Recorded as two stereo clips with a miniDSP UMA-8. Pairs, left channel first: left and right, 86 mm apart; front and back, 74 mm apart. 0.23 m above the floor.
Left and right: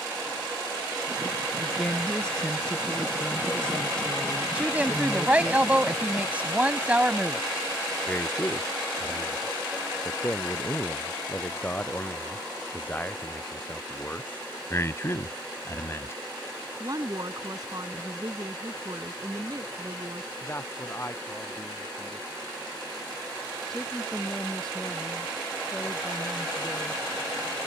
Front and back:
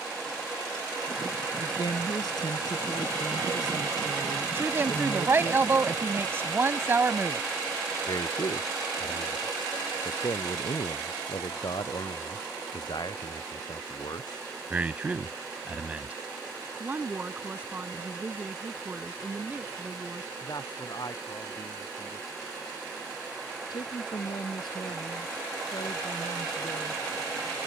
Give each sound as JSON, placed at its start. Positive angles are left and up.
{"t": 1.6, "sound": "a woman speaking", "azimuth_deg": 10}
{"t": 4.5, "sound": "a woman speaking", "azimuth_deg": -150}
{"t": 8.1, "sound": "a man speaking", "azimuth_deg": 20}
{"t": 14.7, "sound": "a man speaking", "azimuth_deg": 120}
{"t": 16.8, "sound": "a woman speaking", "azimuth_deg": -120}
{"t": 20.4, "sound": "a man speaking", "azimuth_deg": 30}
{"t": 23.7, "sound": "a woman speaking", "azimuth_deg": 10}